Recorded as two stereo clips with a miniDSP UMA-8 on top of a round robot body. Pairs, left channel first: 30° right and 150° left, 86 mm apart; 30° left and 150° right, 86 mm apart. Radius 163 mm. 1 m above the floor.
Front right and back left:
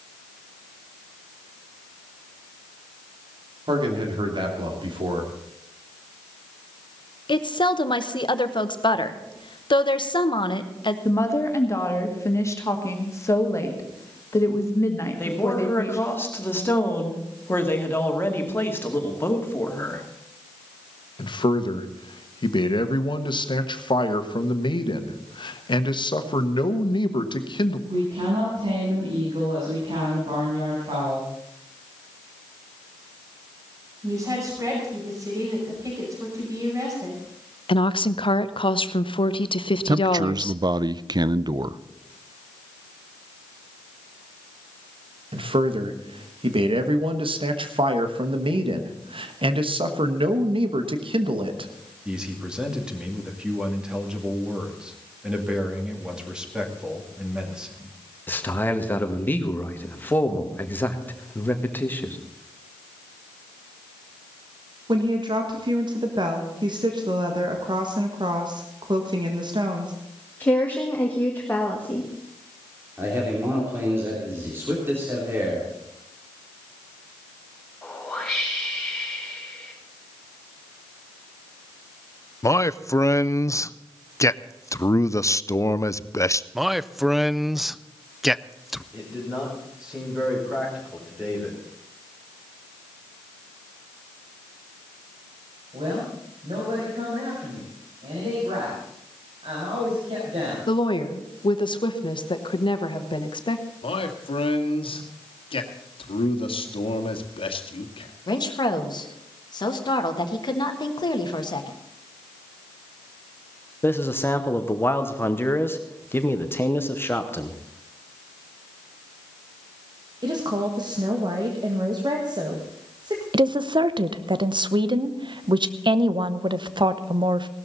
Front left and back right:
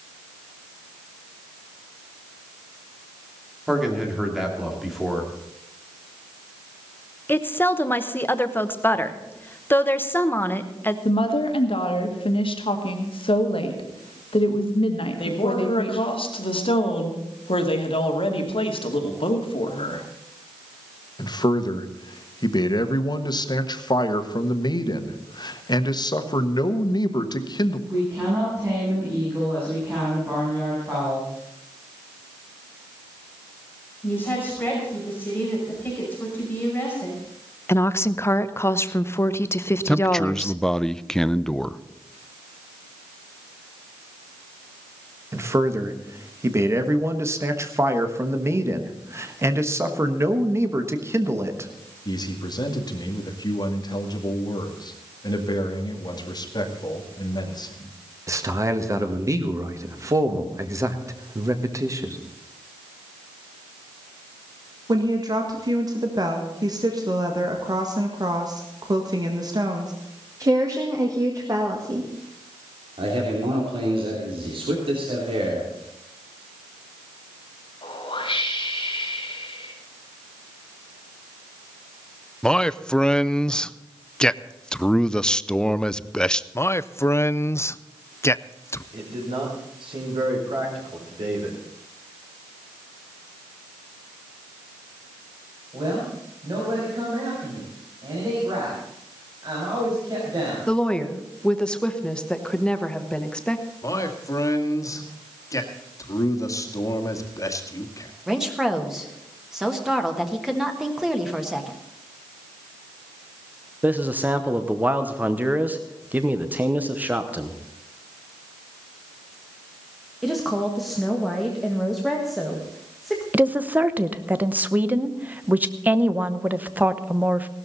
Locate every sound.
3.7 s a man speaking: 120° left, 2.5 m
7.3 s a woman speaking: 35° right, 1.3 m
11.1 s a woman speaking: 25° left, 2 m
15.2 s a woman speaking: 35° left, 2.5 m
21.2 s a man speaking: 5° right, 1.4 m
27.9 s a woman speaking: 150° left, 8 m
34.0 s a woman speaking: 100° left, 5.5 m
37.7 s a woman speaking: 30° right, 0.8 m
39.9 s a man speaking: 115° left, 0.5 m
45.3 s a man speaking: 150° left, 1.3 m
52.0 s a man speaking: 70° left, 2.5 m
58.3 s a man speaking: 100° right, 1.7 m
64.9 s a woman speaking: 170° left, 1.9 m
70.4 s a woman speaking: 100° right, 1.8 m
73.0 s a man speaking: 145° right, 3 m
77.8 s a whoosh: 55° left, 5 m
82.4 s a man speaking: 45° right, 0.7 m
86.5 s a man speaking: 65° left, 0.6 m
88.9 s a man speaking: 135° right, 5.5 m
95.7 s a man speaking: 165° left, 5.5 m
100.7 s a woman speaking: 50° right, 1.5 m
103.8 s a man speaking: 25° right, 1.7 m
108.3 s a woman speaking: 65° right, 1.5 m
113.8 s a man speaking: 85° right, 1.1 m
120.2 s a woman speaking: 120° left, 2.0 m
123.3 s a woman speaking: 140° left, 1.0 m